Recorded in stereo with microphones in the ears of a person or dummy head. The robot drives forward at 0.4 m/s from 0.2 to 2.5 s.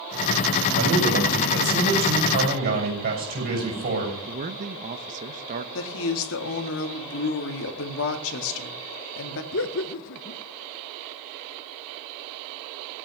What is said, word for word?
It seemed to be counting on him past two days before. Where'd the officer start? That he is the owner of a brewery up in Rochester. And that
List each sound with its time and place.
0.7 s a man speaking: 50° right (ahead or behind), 6.5 m; by 4.2 s 45° right (ahead or behind), 7 m
4.2 s a man speaking: 45° right (ahead or behind), 1.1 m
5.8 s a woman speaking: 75° left (ahead or behind), 2.0 m
9.5 s laughter: 65° left (ahead or behind), 1.3 m